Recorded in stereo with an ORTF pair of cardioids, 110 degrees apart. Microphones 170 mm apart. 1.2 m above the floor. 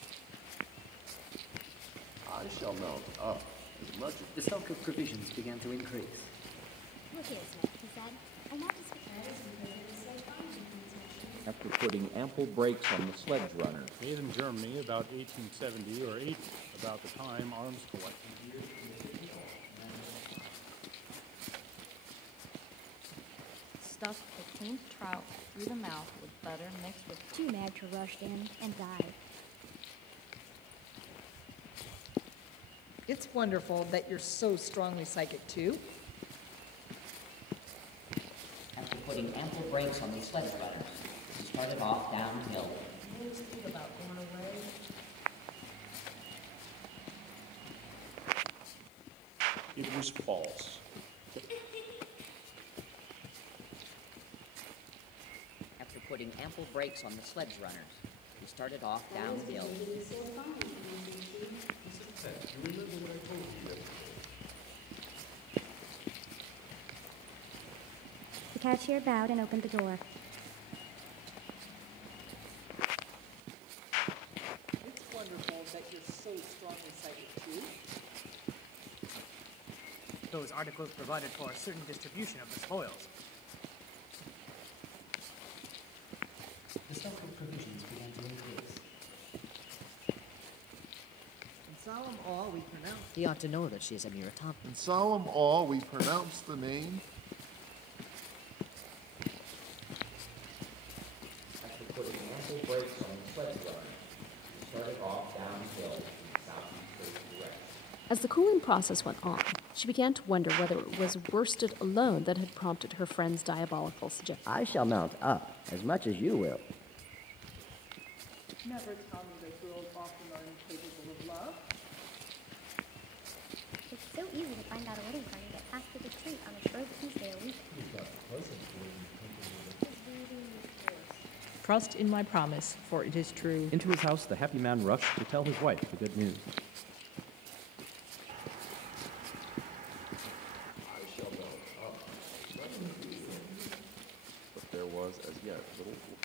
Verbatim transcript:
I shall mount up as much as... The stock of provisions began to increase. Look here, Smith, he said. I want to speak... After putting ample brakes on the sledge runner. Made in Germany about eighteen seventy or eighty, about the time arms collection. Stuff the cleaned trout through the mouth with butter mixed with... Too mad to rush in and die. It's wonderful that you're so strongly psychic, too. After putting ample brakes on these sledge runners, he started off downhill. I always think about going away. It was false. After putting ample brakes on the sledge runners, he started off downhill. You remember what I told you yesterday? The cashier bowed and opened the door. It's wonderful that you're so strongly psychic, too. Those articles provided for a certain distribution of the spoils. The stock of provisions began to increase. In solemn awe, we pronounce... He ought to know that she is Amira Thompson. In solemn awe, we pronounce the name... After putting ample brakes on the sledge runner, he started off downhill in the southeast direction. As the cooling process went on, she began to wonder whether it was worsted alone that had prompted her friend's diabolical suggestion. I shall mount up as much as you will. Never tell me that girls often are incapable of love. It's so easy to find out a wedding party that passed through the street on a Shrove Tuesday a week. Trust in my promise, for it is true. Into his house the happy man rushed to tell his wife the good news. But there was as yet little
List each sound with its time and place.
2.3 s a man speaking: 20° right, 3 m
4.3 s a man speaking: 10° left, 3 m
7.1 s a woman speaking: 25° left, 1.6 m
9.1 s a woman speaking: 60° left, 6 m
11.5 s a man speaking: 30° right, 0.9 m
14.0 s a man speaking: 30° right, 0.8 m
18.2 s a man speaking: 65° left, 9.5 m
23.8 s a woman speaking: 5° left, 1.4 m
27.3 s a woman speaking: 60° right, 0.7 m
33.1 s a woman speaking: 70° left, 1.0 m
38.8 s a man speaking: 35° left, 7 m
43.0 s a woman speaking: 15° left, 8.5 m
49.8 s a man speaking: 35° right, 1.9 m
51.5 s a giggle: 50° left, 6 m
55.8 s a man speaking: 65° left, 1.1 m
59.1 s a woman speaking: 70° left, 4 m
61.8 s a man speaking: 70° left, 4.5 m
68.5 s a woman speaking: 70° right, 0.6 m
74.8 s a woman speaking: 40° right, 2.5 m
80.3 s a man speaking: 15° left, 1.1 m
86.9 s a man speaking: 40° left, 6 m
91.7 s a man speaking: 60° right, 1.2 m
93.2 s a man speaking: 45° left, 0.7 m
94.6 s a man speaking: 25° right, 0.8 m
96.0 s a snare drum: 70° left, 1.1 m
101.6 s a man speaking: 25° right, 6.5 m
108.1 s a woman speaking: 25° left, 0.5 m
114.5 s a man speaking: 10° left, 0.5 m
118.6 s a woman speaking: 10° left, 3 m
123.9 s a woman speaking: 15° right, 1.7 m
127.7 s a man speaking: 15° left, 4 m
129.8 s a woman speaking: 70° left, 2.0 m
131.6 s a woman speaking: 55° left, 0.6 m
133.7 s a man speaking: 50° right, 0.7 m
138.3 s a bird: 45° right, 2.5 m
140.8 s a man speaking: 55° left, 4.5 m
142.6 s a woman speaking: 60° right, 9 m
144.6 s a man speaking: 40° right, 1.2 m